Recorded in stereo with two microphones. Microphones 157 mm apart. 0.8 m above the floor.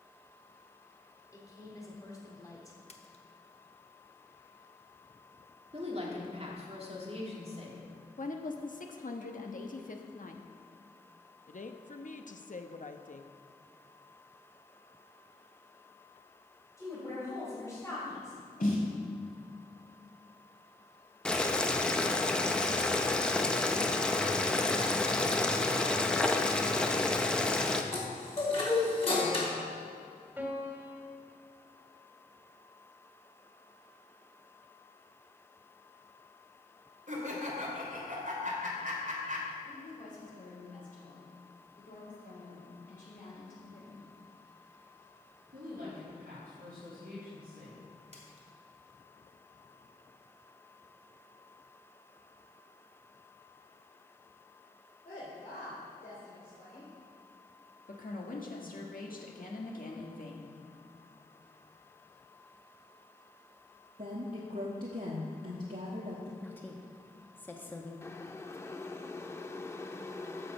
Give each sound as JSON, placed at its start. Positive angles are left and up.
{"t": 1.3, "sound": "a woman speaking", "side_deg": 20, "distance_m": 2.5}
{"t": 2.9, "sound": "a splash", "side_deg": 45, "distance_m": 0.9}
{"t": 5.7, "sound": "a woman speaking", "side_deg": -40, "distance_m": 2.0}
{"t": 8.2, "sound": "a woman speaking", "side_deg": 60, "distance_m": 1.0}
{"t": 11.5, "sound": "a woman speaking", "side_deg": 55, "distance_m": 0.7}
{"t": 16.8, "sound": "a woman speaking", "side_deg": 20, "distance_m": 3.5}
{"t": 18.6, "sound": "a snare drum", "side_deg": 65, "distance_m": 1.9}
{"t": 21.2, "sound": "boiling", "side_deg": 5, "distance_m": 0.8}
{"t": 27.9, "sound": "a chime", "side_deg": 40, "distance_m": 2.5}
{"t": 30.4, "sound": "a piano", "side_deg": -10, "distance_m": 1.5}
{"t": 37.1, "sound": "laughter", "side_deg": -55, "distance_m": 3.0}
{"t": 39.6, "sound": "a woman speaking", "side_deg": 60, "distance_m": 4.0}
{"t": 45.5, "sound": "a woman speaking", "side_deg": -70, "distance_m": 4.5}
{"t": 48.1, "sound": "a splash", "side_deg": -45, "distance_m": 2.0}
{"t": 55.0, "sound": "a woman speaking", "side_deg": 80, "distance_m": 3.5}
{"t": 57.9, "sound": "a woman speaking", "side_deg": 65, "distance_m": 1.7}
{"t": 64.0, "sound": "a woman speaking", "side_deg": -65, "distance_m": 1.2}
{"t": 66.4, "sound": "a woman speaking", "side_deg": 10, "distance_m": 1.1}
{"t": 68.0, "sound": "boiling", "side_deg": 15, "distance_m": 0.6}